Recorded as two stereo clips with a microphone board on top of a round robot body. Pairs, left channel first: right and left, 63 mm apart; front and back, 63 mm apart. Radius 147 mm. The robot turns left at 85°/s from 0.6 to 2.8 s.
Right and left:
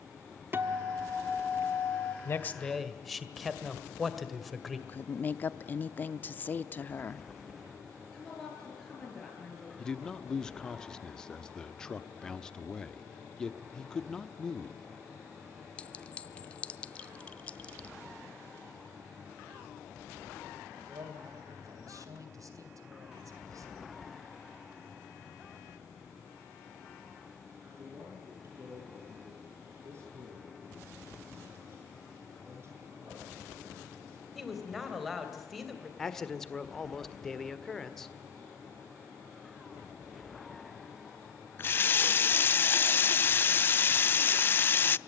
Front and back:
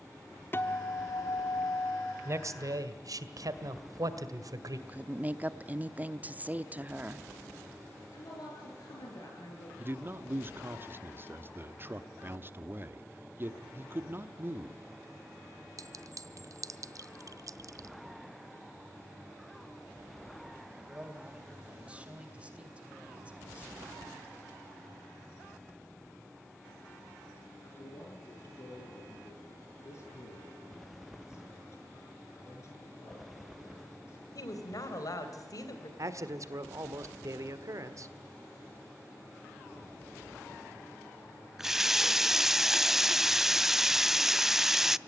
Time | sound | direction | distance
0.5 | a guitar | 45° left | 1.5 m
2.2 | a man speaking | 130° right | 1.9 m
4.9 | a woman speaking | 130° right | 0.9 m
8.1 | a woman speaking | 5° right | 8.5 m
9.8 | a man speaking | 160° right | 1.3 m
15.8 | a clink | 160° right | 0.8 m
20.8 | a man speaking | 110° left | 3 m
27.6 | a man speaking | 45° left | 7 m
34.4 | a woman speaking | 5° left | 3.5 m
36.0 | a man speaking | 170° right | 1.8 m
41.6 | a running tap | 100° right | 0.5 m